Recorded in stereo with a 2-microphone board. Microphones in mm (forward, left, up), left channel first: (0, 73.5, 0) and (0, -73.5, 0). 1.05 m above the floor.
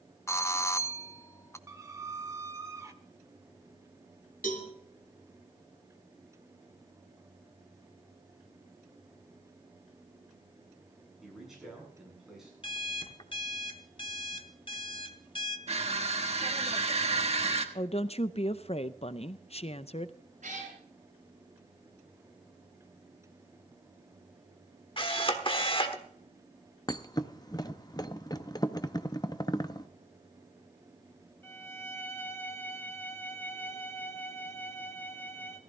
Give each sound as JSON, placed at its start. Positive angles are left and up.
{"t": 0.3, "sound": "a doorbell", "side_deg": 20, "distance_m": 0.5}
{"t": 1.7, "sound": "a squeak", "side_deg": -20, "distance_m": 0.8}
{"t": 4.4, "sound": "a cowbell", "side_deg": 75, "distance_m": 3.0}
{"t": 11.2, "sound": "a man speaking", "side_deg": -5, "distance_m": 8.0}
{"t": 12.6, "sound": "an alarm clock", "side_deg": 35, "distance_m": 0.8}
{"t": 15.7, "sound": "crushing", "side_deg": -45, "distance_m": 1.2}
{"t": 17.8, "sound": "a woman speaking", "side_deg": 45, "distance_m": 0.5}
{"t": 20.4, "sound": "a cat meowing", "side_deg": -55, "distance_m": 5.0}
{"t": 25.0, "sound": "a camera shutter", "side_deg": 35, "distance_m": 1.1}
{"t": 26.9, "sound": "a thud", "side_deg": 30, "distance_m": 0.5}
{"t": 31.4, "sound": "a violin", "side_deg": 15, "distance_m": 1.3}